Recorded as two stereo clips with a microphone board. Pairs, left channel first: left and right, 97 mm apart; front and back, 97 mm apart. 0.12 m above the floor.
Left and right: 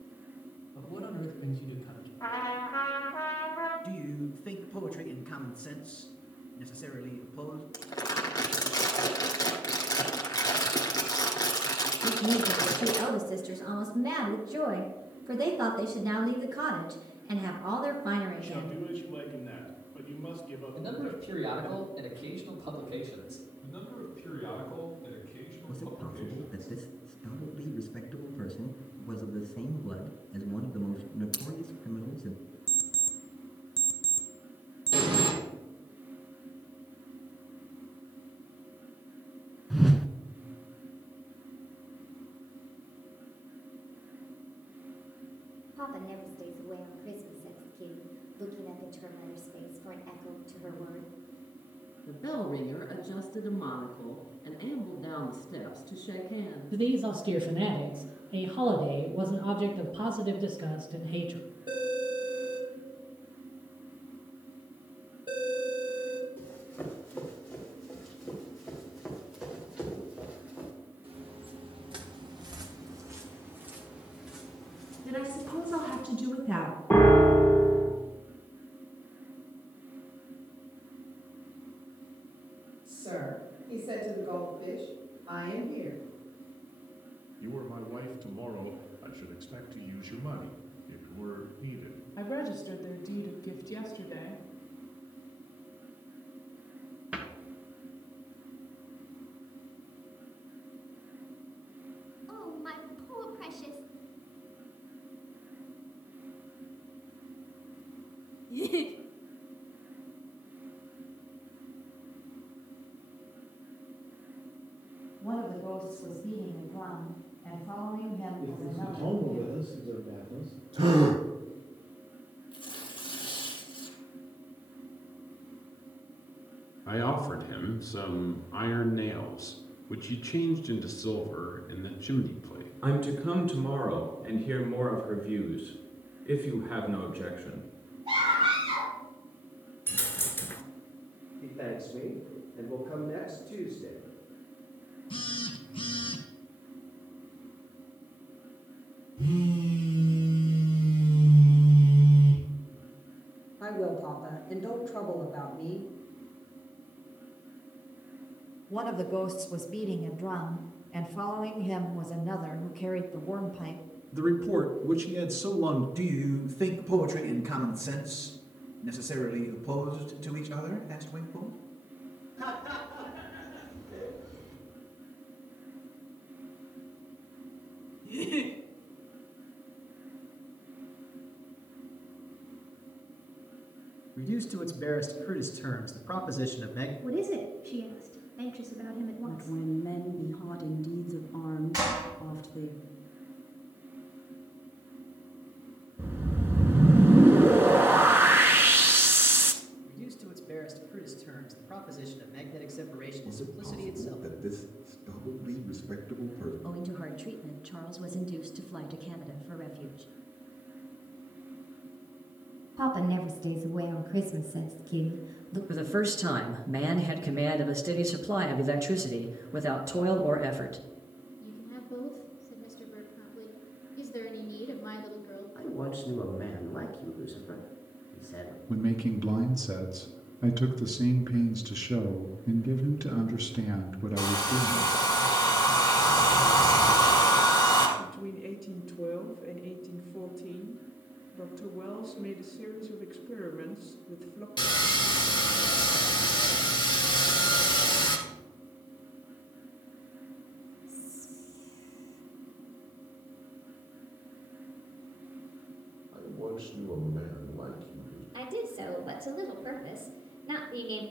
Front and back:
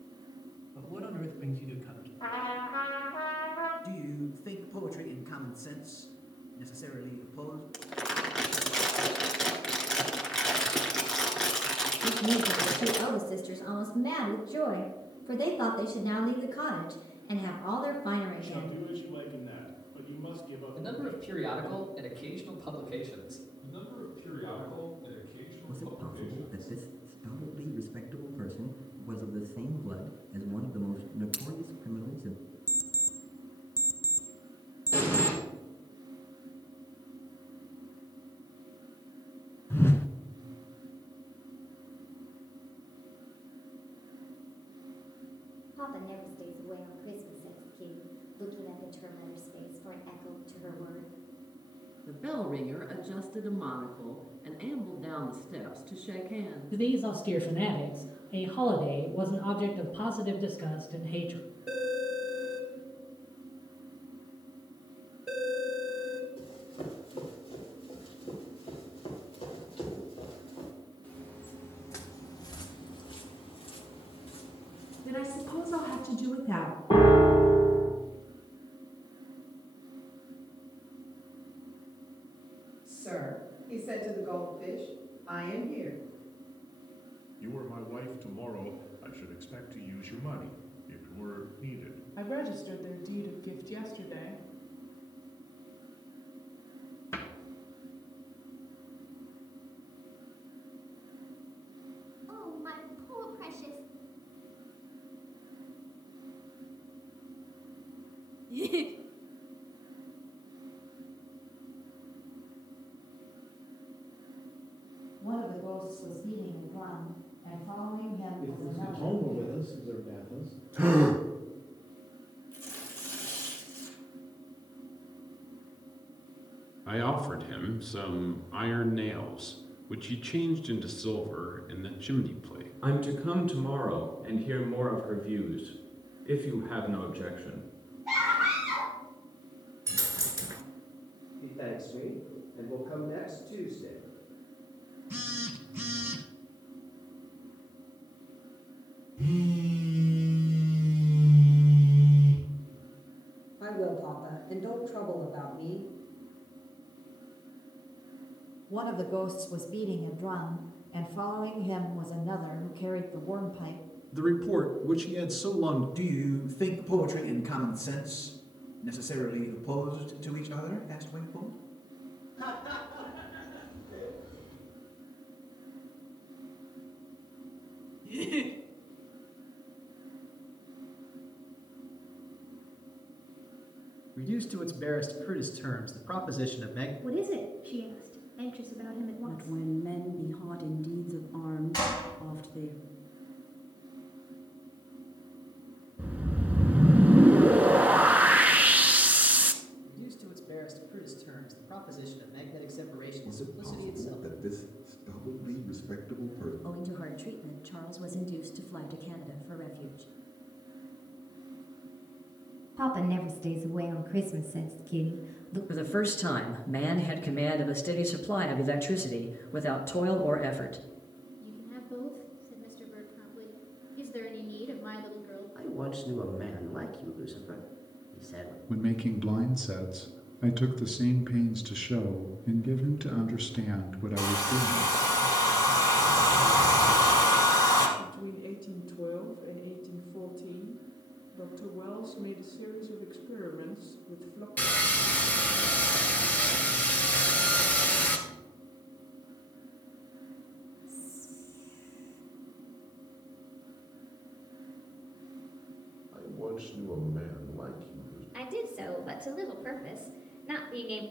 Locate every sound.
0.8 s a man speaking: 70° left, 2.5 m
2.2 s a trumpet: 30° left, 2.5 m
3.8 s a man speaking: 20° left, 1.6 m
7.7 s crumpling: 85° left, 1.5 m
12.0 s a woman speaking: 45° right, 4 m
18.4 s a man speaking: 10° left, 3.5 m
20.8 s a man speaking: 85° right, 4 m
23.6 s a man speaking: 5° left, 5.5 m
25.7 s a man speaking: 160° left, 1.6 m
31.3 s scissors: 110° left, 1.9 m
32.7 s an alarm clock: 10° left, 0.5 m
34.9 s an explosion: 60° right, 2.5 m
39.7 s a whoosh: 5° right, 0.6 m
45.8 s a woman speaking: 35° right, 4.5 m
52.1 s a woman speaking: 100° left, 2.5 m
56.7 s a man speaking: 65° right, 3 m
61.7 s a phone ringing: 100° right, 1.8 m
66.4 s running footsteps: 20° left, 4 m; by 70.7 s 15° right, 3.5 m
71.0 s footsteps: 75° right, 2.5 m; by 76.0 s 15° left, 4 m
75.0 s a woman speaking: 30° right, 1.7 m
76.9 s a piano: 20° left, 2.5 m
82.8 s a woman speaking: 100° right, 5 m
87.4 s a man speaking: 60° right, 2.5 m
92.2 s a woman speaking: 45° left, 2.5 m
97.1 s a cupboard door: 25° right, 1.6 m
102.3 s a woman speaking: 175° right, 1.6 m
108.5 s a giggle: 135° left, 0.7 m
115.2 s a woman speaking: 15° left, 4.5 m
118.4 s a man speaking: 75° right, 4.5 m
120.7 s a gasp: 110° right, 4.5 m
122.5 s tearing paper: 65° left, 2 m
126.9 s a man speaking: 80° left, 1.5 m
132.8 s a man speaking: 125° right, 1.7 m
138.1 s a scream: 90° right, 6 m
139.9 s a dropped coin: 145° left, 0.9 m
141.4 s a man speaking: 25° right, 3.5 m
145.1 s a phone buzzing: 110° left, 1.4 m
149.2 s a phone buzzing: 105° right, 5.5 m
153.6 s a woman speaking: 10° left, 3.5 m
158.7 s a woman speaking: straight ahead, 2 m
164.1 s a man speaking: 95° right, 1.4 m
165.9 s a man speaking: 40° right, 2.5 m
172.4 s laughter: 35° right, 5.5 m
178.1 s a giggle: 125° left, 1.5 m
184.2 s a man speaking: 55° left, 1.3 m
187.0 s a woman speaking: 120° right, 1.2 m
189.2 s a woman speaking: 55° left, 1.6 m
191.7 s a clap: 40° right, 6 m
196.0 s a whoosh: 125° right, 0.7 m
199.9 s a man speaking: straight ahead, 3 m
203.2 s a man speaking: 40° right, 3 m
206.6 s a woman speaking: 20° right, 1.5 m
212.8 s a woman speaking: 120° right, 2.5 m
215.7 s a man speaking: 50° right, 1.4 m
221.4 s a woman speaking: 55° left, 1.7 m
225.6 s a man speaking: 80° left, 1.6 m
228.7 s a man speaking: 95° right, 1.3 m
234.2 s a hair dryer: 45° left, 2.5 m
238.0 s a woman speaking: straight ahead, 3 m
244.6 s sawing: 70° left, 1.5 m
250.9 s whispering: 50° left, 2.5 m
256.1 s a man speaking: 100° right, 3.5 m
258.3 s a woman speaking: 105° right, 2.5 m